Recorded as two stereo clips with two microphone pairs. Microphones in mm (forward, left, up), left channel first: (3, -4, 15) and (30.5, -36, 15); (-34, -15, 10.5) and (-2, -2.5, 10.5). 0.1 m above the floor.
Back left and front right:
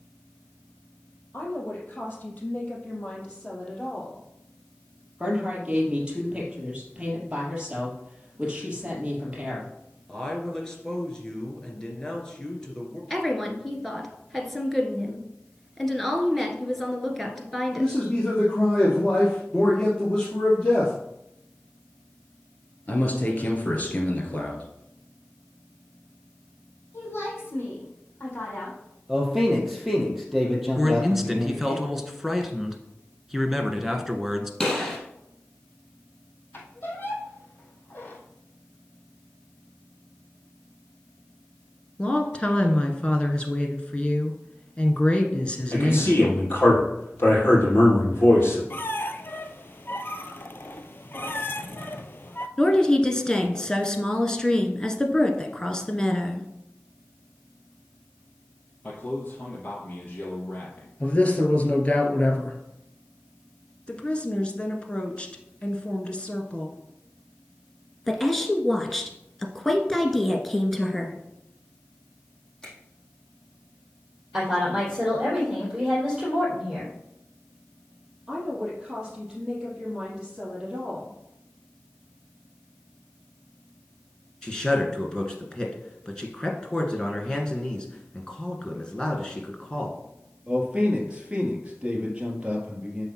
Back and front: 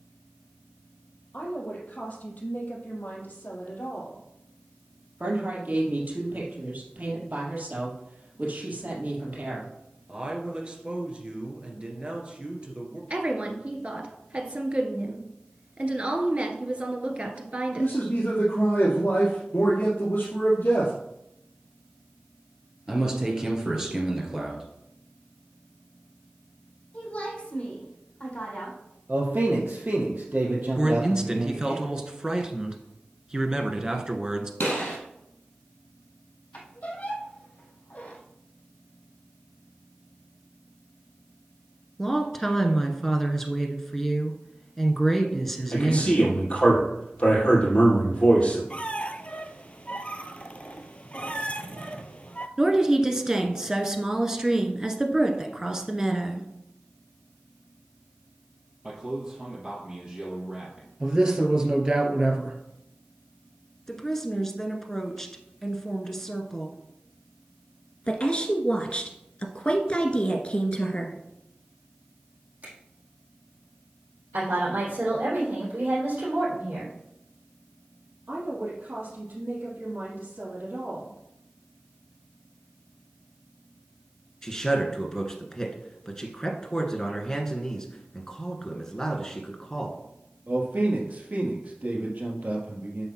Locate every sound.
1.3 s a woman speaking: 165° left, 3 m; by 4.2 s 165° right, 3.5 m
5.2 s a woman speaking: 10° left, 3.5 m
10.1 s a man speaking: 60° left, 2.5 m
13.1 s a woman speaking: 45° left, 1.6 m
17.8 s a man speaking: 165° right, 2.5 m
22.9 s a man speaking: 90° left, 2.5 m
26.9 s a woman speaking: 155° left, 4.5 m
29.1 s a man speaking: 35° left, 3 m
30.8 s a man speaking: 20° left, 1.1 m
34.6 s a gunshot: 155° right, 4.5 m
36.5 s a squeak: 160° left, 1.9 m
42.0 s a woman speaking: 135° left, 1.2 m
45.7 s a man speaking: 155° left, 4.5 m
48.7 s a squeak: 160° left, 0.7 m
52.6 s a woman speaking: 75° left, 1.1 m
58.8 s a man speaking: 85° left, 2.5 m
61.0 s a man speaking: 80° left, 2 m
63.9 s a woman speaking: 140° left, 1.3 m
68.1 s a woman speaking: 150° right, 1.4 m
72.6 s a finger snap: 55° left, 3.5 m
74.3 s a woman speaking: 25° left, 4 m
78.3 s a woman speaking: 20° left, 3.5 m
84.4 s a man speaking: 165° left, 1.4 m
90.5 s a man speaking: 10° left, 2.5 m